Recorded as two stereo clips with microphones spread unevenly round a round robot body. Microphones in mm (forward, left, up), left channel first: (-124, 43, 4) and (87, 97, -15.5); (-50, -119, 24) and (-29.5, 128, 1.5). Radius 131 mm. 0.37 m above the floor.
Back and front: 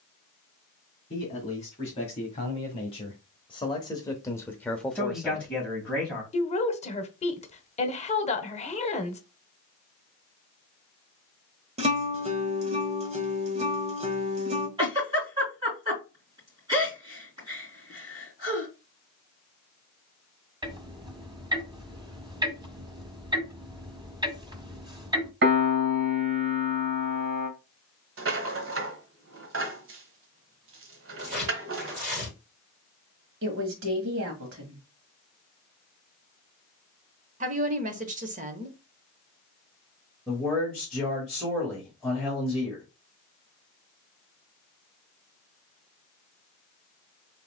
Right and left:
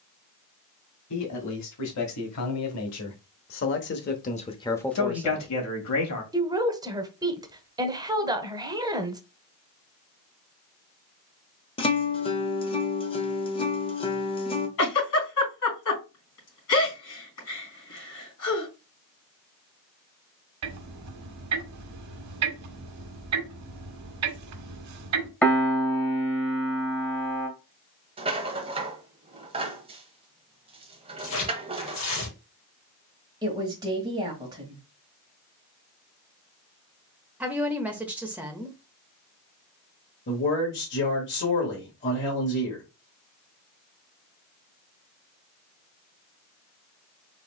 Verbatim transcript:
He, at least, respects the economy of nature, selects his victims with careful foresight. So he got together a great army. She rose to her feet and held out her hands. It was Davy Appleton. Have you any message to send? The words jarred sorely on Helen's ear.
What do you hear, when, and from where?
1.1 s a man speaking: 95° right, 2 m; by 6.0 s 80° left, 0.9 m
5.0 s a man speaking: 80° right, 2 m
6.3 s a woman speaking: 145° left, 1.0 m
11.8 s a guitar: 30° right, 0.7 m
14.8 s a giggle: 55° right, 3.5 m
20.6 s ticking: 85° left, 1.3 m
25.4 s a piano: 10° right, 1.8 m
28.2 s a rattle: 20° left, 1.0 m
31.2 s tearing paper: 50° right, 3.5 m
33.4 s a woman speaking: 15° left, 1.8 m
37.4 s a woman speaking: 10° left, 0.9 m
40.3 s a man speaking: 75° right, 1.8 m